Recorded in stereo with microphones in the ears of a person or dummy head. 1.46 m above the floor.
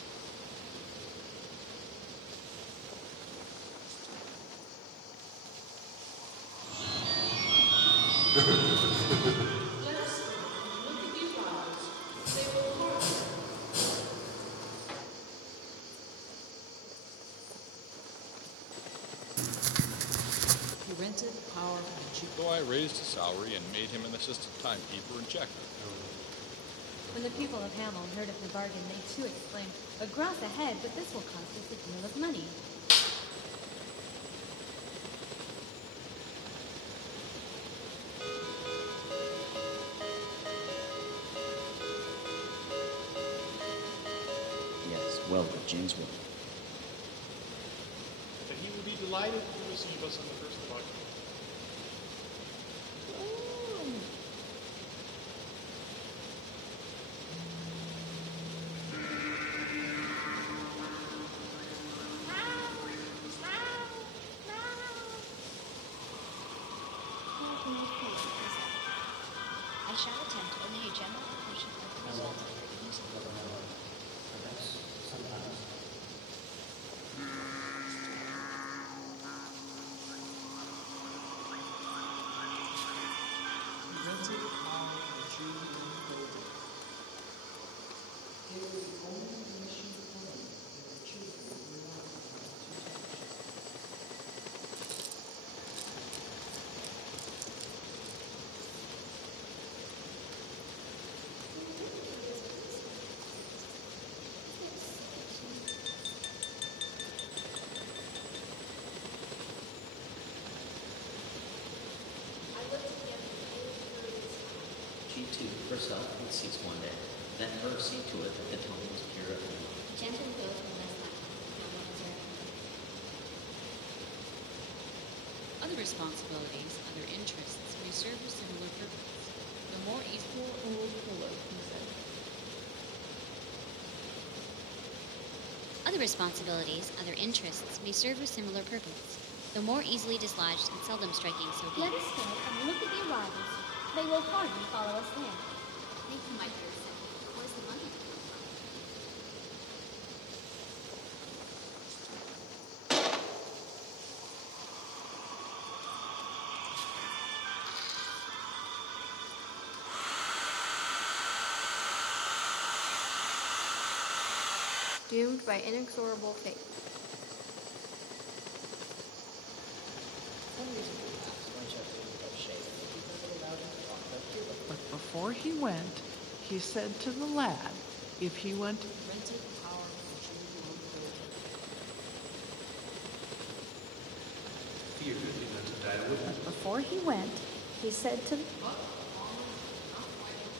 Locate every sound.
6.6 s a phone ringing: 25° right (ahead or behind), 2.5 m
8.3 s laughter: 15° right (ahead or behind), 3.5 m
9.8 s a woman speaking: 50° right (ahead or behind), 4.5 m
12.1 s chopping: 40° left (ahead or behind), 8 m
14.9 s a gunshot: 5° left (ahead or behind), 0.9 m
19.4 s writing: 70° right (ahead or behind), 0.5 m
20.9 s a woman speaking: 65° right (ahead or behind), 1.4 m
22.4 s a man speaking: 50° left (ahead or behind), 0.5 m
25.8 s a man speaking: 20° right (ahead or behind), 4 m
27.1 s a woman speaking: 25° left (ahead or behind), 0.8 m
32.9 s a snare drum: 40° left (ahead or behind), 2.0 m
38.2 s a ringtone: 5° right (ahead or behind), 3 m
44.8 s a man speaking: 40° right (ahead or behind), 0.7 m
48.5 s a man speaking: 25° left (ahead or behind), 2.0 m
53.1 s a cat meowing: 20° right (ahead or behind), 0.8 m
57.3 s a phone buzzing: 10° left (ahead or behind), 0.5 m
58.7 s singing: 85° left, 7 m
62.2 s a cat meowing: 15° right (ahead or behind), 1.5 m
67.4 s a woman speaking: 80° right, 0.9 m
69.9 s a woman speaking: 35° right (ahead or behind), 1.7 m
72.0 s a man speaking: 20° right (ahead or behind), 9 m
77.0 s singing: 15° left (ahead or behind), 1.1 m
83.9 s a woman speaking: 75° right (ahead or behind), 2 m
88.5 s a woman speaking: 45° left (ahead or behind), 9.5 m
94.8 s chewing: 45° right (ahead or behind), 1.1 m
101.5 s a woman speaking: 85° right, 4 m
105.7 s tapping: 30° left (ahead or behind), 0.6 m
112.5 s a woman speaking: 30° left (ahead or behind), 5 m
115.1 s a man speaking: 45° left (ahead or behind), 3 m
119.9 s a woman speaking: 40° right (ahead or behind), 3.5 m
125.6 s a woman speaking: 50° right (ahead or behind), 1.2 m
130.3 s a woman speaking: 40° right (ahead or behind), 0.7 m
135.8 s a woman speaking: 40° right (ahead or behind), 0.5 m
141.8 s a woman speaking: 30° left (ahead or behind), 0.9 m
146.1 s a woman speaking: 80° left, 2.5 m
152.9 s a gunshot: centre (ahead or behind), 1.3 m
157.6 s a dropped coin: 20° left (ahead or behind), 5 m
159.8 s a hair dryer: centre (ahead or behind), 0.8 m
165.1 s a woman speaking: 60° left (ahead or behind), 0.7 m
170.6 s a man speaking: 30° right (ahead or behind), 3 m
174.7 s a woman speaking: 5° left (ahead or behind), 0.5 m
178.9 s a woman speaking: 75° right (ahead or behind), 1.8 m
184.7 s a man speaking: 65° right (ahead or behind), 4.5 m
186.3 s a woman speaking: 10° right (ahead or behind), 0.7 m
188.5 s a woman speaking: 75° right (ahead or behind), 2.5 m